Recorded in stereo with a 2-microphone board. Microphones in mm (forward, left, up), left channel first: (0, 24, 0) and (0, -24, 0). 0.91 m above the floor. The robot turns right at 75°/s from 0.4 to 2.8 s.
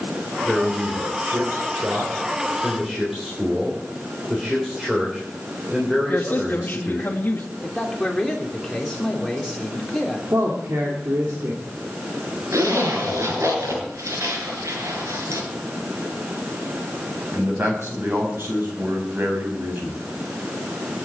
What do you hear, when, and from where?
0.5 s a man speaking: 175° left, 3.5 m; by 7.1 s 10° right, 3.5 m
6.1 s a woman speaking: 45° left (ahead or behind), 1.8 m
7.6 s a man speaking: 10° left (ahead or behind), 3 m
10.3 s a man speaking: 75° right (ahead or behind), 2.5 m
12.5 s a zipper: 85° right, 5.5 m
17.3 s a man speaking: 50° right (ahead or behind), 5.5 m